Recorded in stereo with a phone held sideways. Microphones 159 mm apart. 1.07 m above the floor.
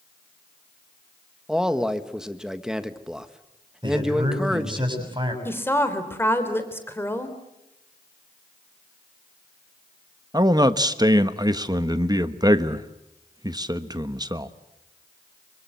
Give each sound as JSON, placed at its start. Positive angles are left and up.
{"t": 1.5, "sound": "a man speaking", "side_deg": -5, "distance_m": 1.6}
{"t": 3.8, "sound": "a man speaking", "side_deg": -30, "distance_m": 6.5}
{"t": 5.5, "sound": "a woman speaking", "side_deg": 15, "distance_m": 3.5}
{"t": 10.3, "sound": "a man speaking", "side_deg": -25, "distance_m": 1.3}